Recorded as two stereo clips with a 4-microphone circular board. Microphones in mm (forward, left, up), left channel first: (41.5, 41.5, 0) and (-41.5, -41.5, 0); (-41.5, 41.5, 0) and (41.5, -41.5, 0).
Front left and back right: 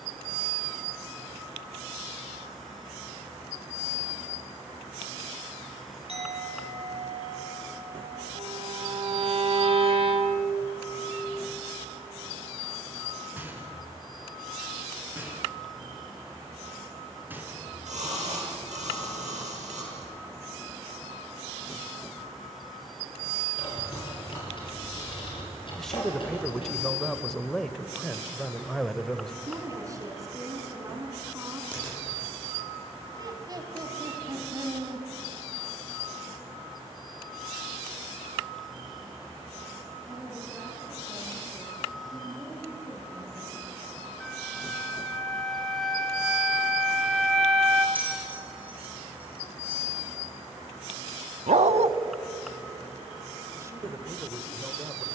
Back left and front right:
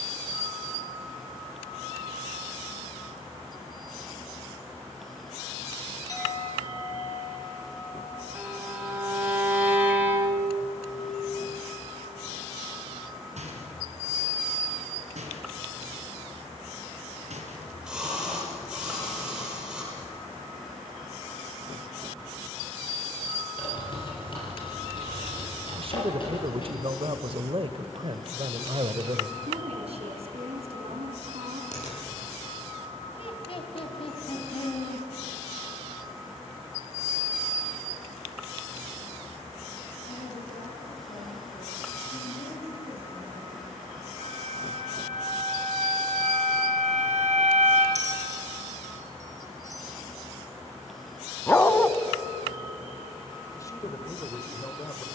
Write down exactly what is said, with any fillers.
The site of the paper which he held up was a lake of prints down an island of Italy. Maybe I should experience the wellness spa. Oh, the grass is so lucky. It really is so lucky. The sheet of the paper which he held up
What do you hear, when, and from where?
6.1 s a clink: 165° right, 7.5 m
8.3 s a violin: 120° right, 2.5 m
13.4 s a rattle: 60° right, 4 m
17.5 s a splash: 130° right, 9 m
23.6 s a bird: 90° left, 6.5 m
25.8 s a man speaking: 40° right, 1.1 m
29.5 s a woman speaking: 75° right, 4 m
31.7 s a finger snap: 125° left, 9.5 m
33.1 s laughter: 170° left, 3 m
40.0 s a woman speaking: 140° left, 9.5 m
44.2 s a flute: 40° right, 4 m
48.0 s a bell: 60° right, 4 m
51.5 s a dog barking: 150° right, 0.9 m
53.5 s a man speaking: 175° left, 1.6 m